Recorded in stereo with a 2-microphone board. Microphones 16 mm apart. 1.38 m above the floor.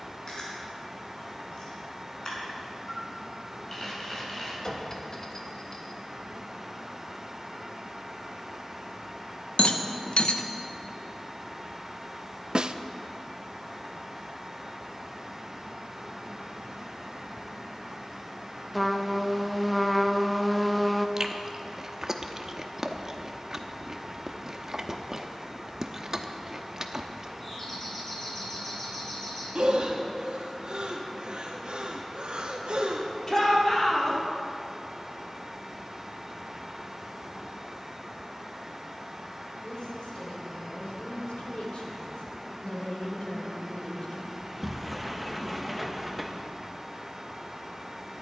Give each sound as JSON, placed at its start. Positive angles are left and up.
{"t": 0.3, "sound": "chewing", "side_deg": 40, "distance_m": 5.5}
{"t": 2.9, "sound": "a camera shutter", "side_deg": 25, "distance_m": 4.5}
{"t": 4.6, "sound": "a clink", "side_deg": 35, "distance_m": 1.4}
{"t": 9.6, "sound": "a rattle", "side_deg": 70, "distance_m": 0.9}
{"t": 12.6, "sound": "a snare drum", "side_deg": -50, "distance_m": 0.5}
{"t": 18.7, "sound": "a trumpet", "side_deg": 5, "distance_m": 0.8}
{"t": 21.2, "sound": "chewing", "side_deg": -30, "distance_m": 0.9}
{"t": 27.4, "sound": "a doorbell", "side_deg": 20, "distance_m": 4.5}
{"t": 29.6, "sound": "breathing", "side_deg": -65, "distance_m": 1.7}
{"t": 33.3, "sound": "a shout", "side_deg": 25, "distance_m": 3.5}
{"t": 39.6, "sound": "a woman speaking", "side_deg": 60, "distance_m": 4.5}
{"t": 44.4, "sound": "a sliding door", "side_deg": -5, "distance_m": 0.9}